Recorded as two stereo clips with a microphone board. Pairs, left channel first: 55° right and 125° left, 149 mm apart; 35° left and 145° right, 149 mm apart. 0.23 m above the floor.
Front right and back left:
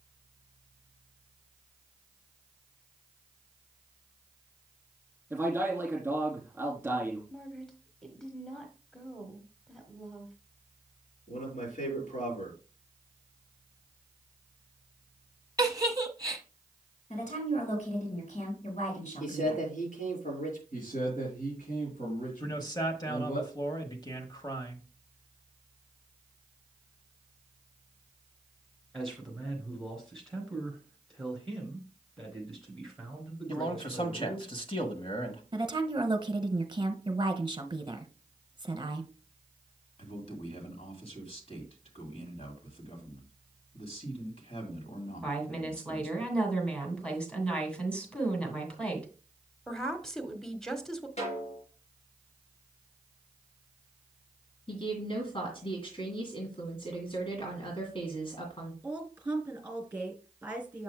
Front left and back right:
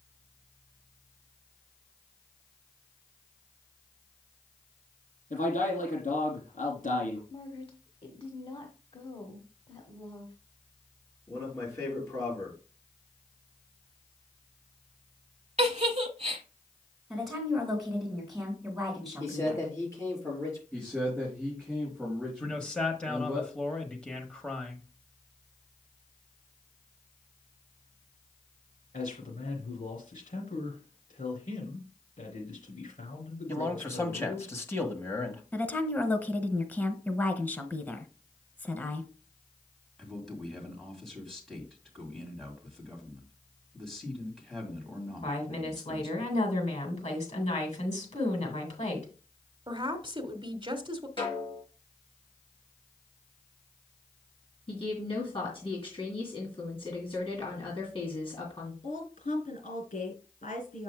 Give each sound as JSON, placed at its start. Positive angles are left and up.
{"t": 5.3, "sound": "a man speaking", "azimuth_deg": 50, "distance_m": 4.5}
{"t": 7.3, "sound": "a woman speaking", "azimuth_deg": 30, "distance_m": 1.3}
{"t": 11.3, "sound": "a man speaking", "azimuth_deg": -35, "distance_m": 6.0}
{"t": 15.6, "sound": "a giggle", "azimuth_deg": -175, "distance_m": 0.8}
{"t": 17.1, "sound": "a woman speaking", "azimuth_deg": -55, "distance_m": 3.0}
{"t": 19.2, "sound": "a man speaking", "azimuth_deg": -35, "distance_m": 6.0}
{"t": 20.7, "sound": "a man speaking", "azimuth_deg": -50, "distance_m": 4.5}
{"t": 22.4, "sound": "a man speaking", "azimuth_deg": -45, "distance_m": 1.1}
{"t": 28.9, "sound": "a man speaking", "azimuth_deg": 30, "distance_m": 4.0}
{"t": 33.5, "sound": "a man speaking", "azimuth_deg": -30, "distance_m": 1.4}
{"t": 35.5, "sound": "a woman speaking", "azimuth_deg": 105, "distance_m": 1.1}
{"t": 40.0, "sound": "a man speaking", "azimuth_deg": -50, "distance_m": 2.0}
{"t": 45.2, "sound": "a woman speaking", "azimuth_deg": 25, "distance_m": 2.5}
{"t": 49.7, "sound": "a woman speaking", "azimuth_deg": -140, "distance_m": 1.1}
{"t": 51.2, "sound": "a snare drum", "azimuth_deg": -20, "distance_m": 5.0}
{"t": 54.7, "sound": "a woman speaking", "azimuth_deg": -10, "distance_m": 2.5}
{"t": 58.8, "sound": "a woman speaking", "azimuth_deg": 45, "distance_m": 3.0}